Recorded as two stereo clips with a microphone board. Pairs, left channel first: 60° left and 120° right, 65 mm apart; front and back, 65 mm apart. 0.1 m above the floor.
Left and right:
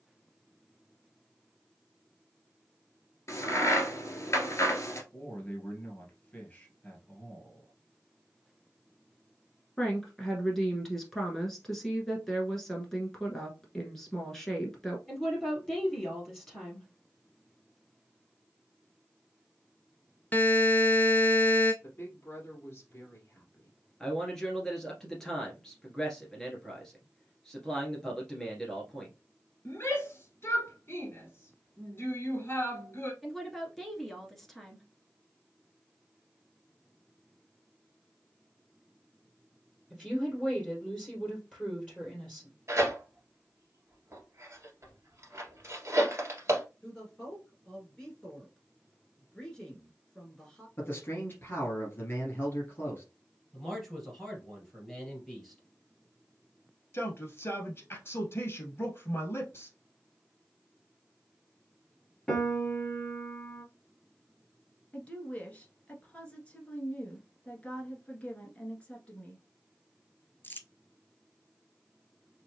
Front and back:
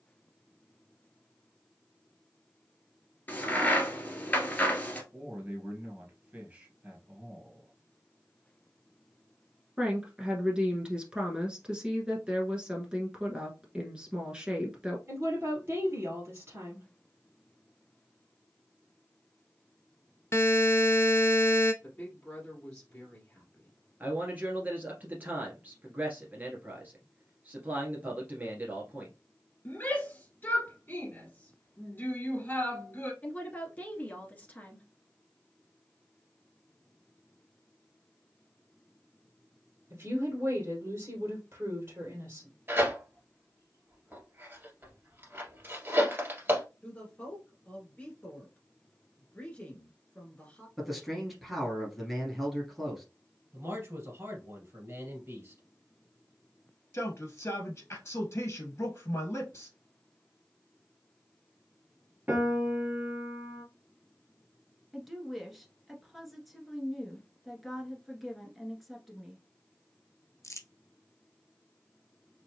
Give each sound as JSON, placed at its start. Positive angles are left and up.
{"t": 3.3, "sound": "a crack", "azimuth_deg": 55, "distance_m": 1.2}
{"t": 5.1, "sound": "a man speaking", "azimuth_deg": 120, "distance_m": 1.8}
{"t": 9.8, "sound": "a woman speaking", "azimuth_deg": 135, "distance_m": 1.2}
{"t": 15.1, "sound": "a woman speaking", "azimuth_deg": 140, "distance_m": 2.5}
{"t": 20.3, "sound": "a buzzer", "azimuth_deg": 10, "distance_m": 0.6}
{"t": 21.8, "sound": "a woman speaking", "azimuth_deg": 55, "distance_m": 1.8}
{"t": 24.0, "sound": "a man speaking", "azimuth_deg": 140, "distance_m": 1.4}
{"t": 29.6, "sound": "a shout", "azimuth_deg": 40, "distance_m": 2.0}
{"t": 33.2, "sound": "a woman speaking", "azimuth_deg": -25, "distance_m": 1.2}
{"t": 39.9, "sound": "a woman speaking", "azimuth_deg": 150, "distance_m": 2.0}
{"t": 42.7, "sound": "tearing paper", "azimuth_deg": -140, "distance_m": 2.0}
{"t": 46.8, "sound": "a woman speaking", "azimuth_deg": 0, "distance_m": 1.7}
{"t": 50.8, "sound": "a man speaking", "azimuth_deg": 95, "distance_m": 1.9}
{"t": 53.5, "sound": "a man speaking", "azimuth_deg": 145, "distance_m": 2.5}
{"t": 56.9, "sound": "a man speaking", "azimuth_deg": 25, "distance_m": 1.5}
{"t": 62.3, "sound": "a piano", "azimuth_deg": 140, "distance_m": 1.4}
{"t": 64.9, "sound": "a woman speaking", "azimuth_deg": 90, "distance_m": 1.2}
{"t": 70.4, "sound": "crumpling", "azimuth_deg": 10, "distance_m": 0.5}